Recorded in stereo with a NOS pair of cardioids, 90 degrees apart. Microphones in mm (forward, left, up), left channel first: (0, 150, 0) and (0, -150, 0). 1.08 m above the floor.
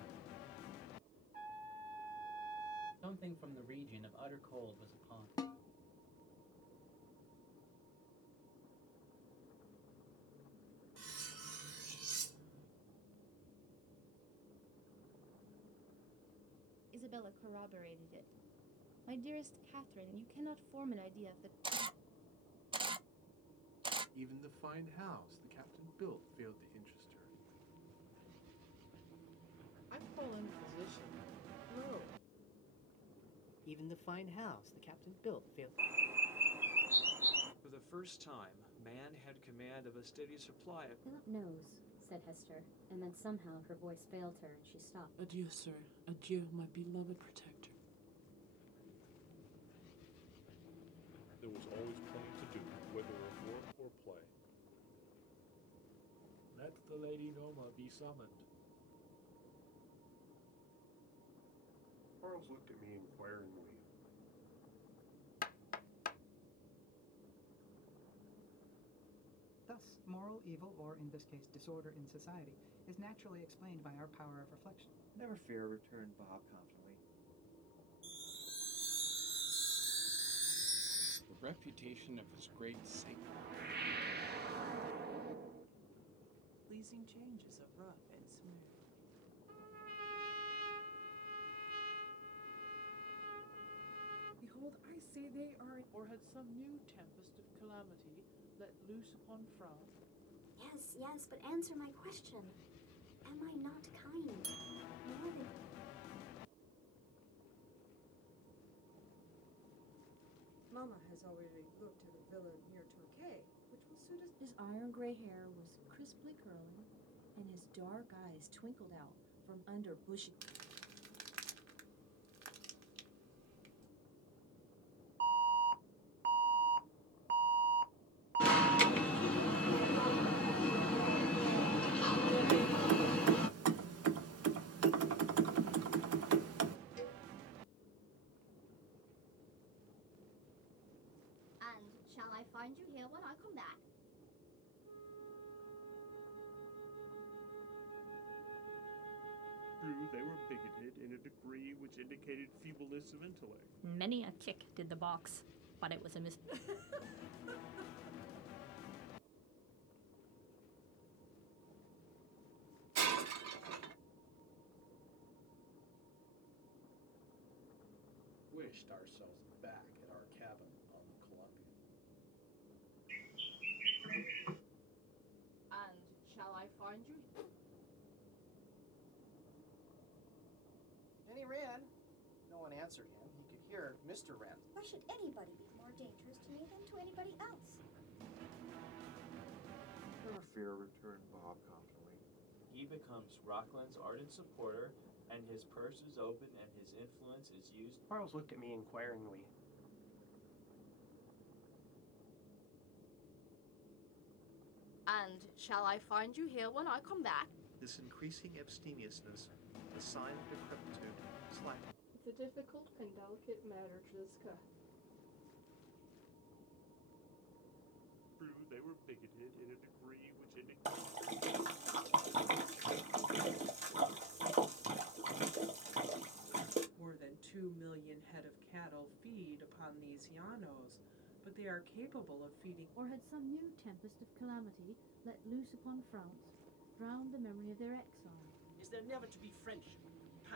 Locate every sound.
1.3 s a trumpet: 30° right, 1.5 m
3.0 s a man speaking: 20° right, 3.5 m
5.4 s a snare drum: 10° left, 0.7 m
11.0 s cutlery clinking: 50° right, 1.4 m
16.9 s a woman speaking: 25° right, 0.9 m
21.6 s a camera shutter: 15° right, 0.5 m
24.1 s a man speaking: 50° right, 1.1 m
29.9 s a woman speaking: 35° right, 3 m
33.7 s a man speaking: 20° left, 0.8 m
35.8 s a bird: 10° right, 0.8 m
37.6 s a man speaking: straight ahead, 0.9 m
41.0 s a woman speaking: 5° right, 1.1 m
45.2 s a woman speaking: 60° right, 1.1 m
51.4 s a man speaking: 25° left, 0.8 m
56.5 s a man speaking: 55° right, 1.5 m
62.2 s a man speaking: 35° right, 1.8 m
65.4 s knocking: 25° left, 0.7 m
69.7 s a man speaking: 5° left, 1.8 m
75.2 s a man speaking: 25° right, 1.2 m
78.0 s a chime: 40° right, 2.5 m
81.3 s a man speaking: 20° right, 0.7 m
83.3 s a whoosh: 30° right, 0.9 m
86.7 s a woman speaking: 70° right, 1.0 m
89.5 s a trumpet: 30° right, 1.5 m
94.4 s a woman speaking: 35° right, 1.5 m
95.9 s a woman speaking: 5° right, 1.6 m
100.6 s a woman speaking: 10° right, 3 m
104.4 s a bell: 50° right, 2 m
110.7 s a woman speaking: 45° right, 1.9 m
114.4 s a woman speaking: 40° right, 1.3 m
120.4 s crumpling: 60° right, 1.1 m
125.2 s an alarm: 35° right, 0.9 m
128.4 s an alarm: 5° left, 1.8 m
132.5 s keys jangling: 55° right, 0.8 m
137.0 s a cowbell: 50° right, 1.8 m
141.6 s a woman speaking: 35° right, 0.9 m
144.8 s a flute: 20° right, 1.0 m
149.8 s a man speaking: 35° right, 0.7 m
153.8 s a woman speaking: 50° right, 0.7 m
156.5 s a giggle: 10° right, 1.0 m
162.9 s breaking glass: 60° right, 0.9 m
168.5 s a man speaking: 30° right, 1.8 m
173.1 s a bird: 25° right, 2.5 m
175.7 s a woman speaking: 55° right, 1.4 m
177.3 s a whoosh: 65° left, 0.6 m
181.3 s a man speaking: 10° right, 2.5 m
184.8 s a woman speaking: 15° right, 3 m
190.2 s a man speaking: 10° right, 1.3 m
192.7 s a man speaking: 15° right, 3 m
198.1 s a man speaking: 5° left, 1.6 m
205.1 s a woman speaking: 45° left, 0.6 m
207.8 s a man speaking: 45° right, 0.8 m
212.1 s a woman speaking: 10° right, 1.7 m
218.4 s a man speaking: 70° right, 1.0 m
220.8 s a splash: 25° right, 1.1 m
227.0 s a woman speaking: 40° right, 2.5 m
233.0 s a woman speaking: 40° right, 0.8 m
238.8 s a man speaking: 40° right, 2 m